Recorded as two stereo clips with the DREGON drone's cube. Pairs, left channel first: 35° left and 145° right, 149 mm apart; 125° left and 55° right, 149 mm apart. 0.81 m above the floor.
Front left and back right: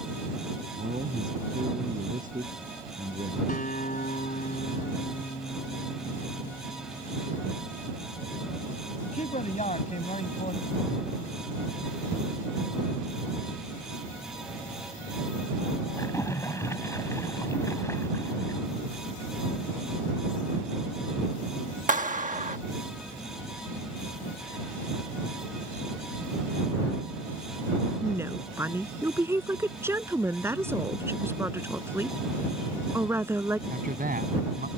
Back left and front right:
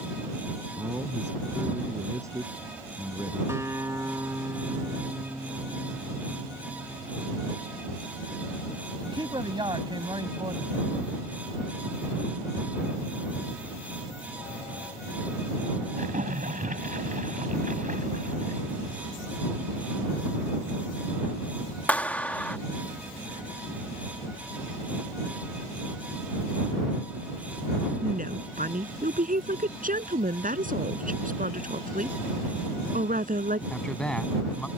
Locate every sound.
0.8 s a man speaking: 125° right
3.5 s a guitar: 15° left
9.1 s a man speaking: straight ahead
16.0 s a splash: 35° right
21.9 s a clap: 155° right
28.0 s a woman speaking: 75° right
33.7 s a man speaking: 150° right